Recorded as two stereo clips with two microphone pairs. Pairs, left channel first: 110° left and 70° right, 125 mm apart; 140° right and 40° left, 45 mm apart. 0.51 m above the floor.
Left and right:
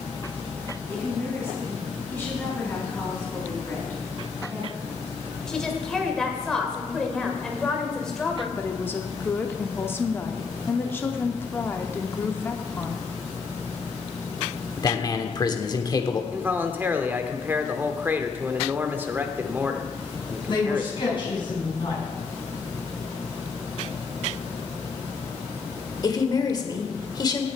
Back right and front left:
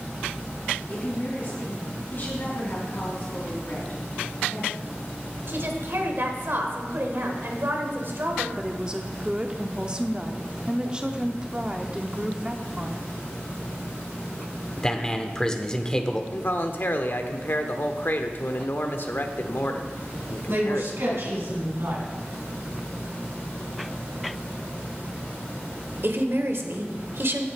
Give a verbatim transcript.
If he marries me, he should never have collars full of bread. She just carried that sauce and pudding out and brought in some strawberry. But it was a good and wholesome diet, and the children thrived and grew fat upon it. That man in prison is incapable. Involuntarily, I compared the whole crater to an enormous erected mortar. They were sketches in the night. If he marries me, he should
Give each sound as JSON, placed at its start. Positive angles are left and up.
{"t": 0.9, "sound": "a woman speaking", "azimuth_deg": -170, "distance_m": 4.0}
{"t": 5.5, "sound": "a woman speaking", "azimuth_deg": 30, "distance_m": 2.0}
{"t": 8.6, "sound": "a woman speaking", "azimuth_deg": 70, "distance_m": 0.8}
{"t": 14.8, "sound": "a man speaking", "azimuth_deg": 155, "distance_m": 1.1}
{"t": 16.3, "sound": "a man speaking", "azimuth_deg": -140, "distance_m": 1.0}
{"t": 20.5, "sound": "a man speaking", "azimuth_deg": 60, "distance_m": 5.5}
{"t": 26.0, "sound": "a woman speaking", "azimuth_deg": 60, "distance_m": 1.5}